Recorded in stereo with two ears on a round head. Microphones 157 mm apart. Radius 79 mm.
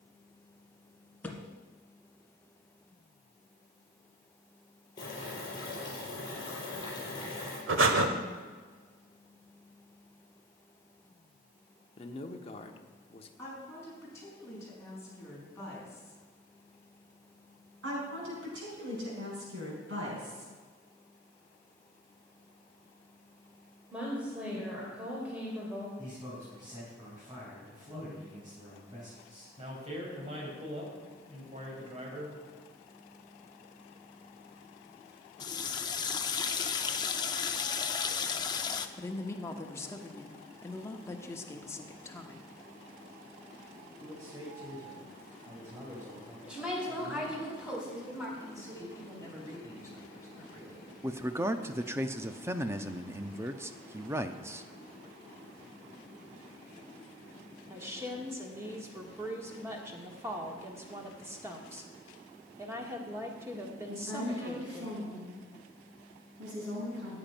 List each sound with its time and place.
1.2 s a thud: 10° left (ahead or behind), 1.5 m
5.0 s boiling: 25° left (ahead or behind), 6 m
7.7 s breathing: 85° right, 1.2 m
12.0 s a man speaking: 35° left (ahead or behind), 1.2 m
13.4 s a woman speaking: 20° left (ahead or behind), 5.5 m
17.8 s a woman speaking: 75° right (ahead or behind), 6 m
23.9 s a woman speaking: 5° right (ahead or behind), 2.5 m
26.0 s a man speaking: 25° right (ahead or behind), 5.5 m
29.6 s a man speaking: 35° right (ahead or behind), 4 m
35.4 s a running tap: 25° left (ahead or behind), 0.7 m
39.0 s a woman speaking: 15° left (ahead or behind), 1.1 m
44.0 s a man speaking: 15° right (ahead or behind), 2.5 m
46.4 s a woman speaking: 5° right (ahead or behind), 4.5 m
48.4 s a man speaking: 20° right (ahead or behind), 2.5 m
51.0 s a man speaking: 15° right (ahead or behind), 0.6 m
57.7 s a woman speaking: 15° right (ahead or behind), 1.7 m
63.9 s a woman speaking: 75° right (ahead or behind), 6.5 m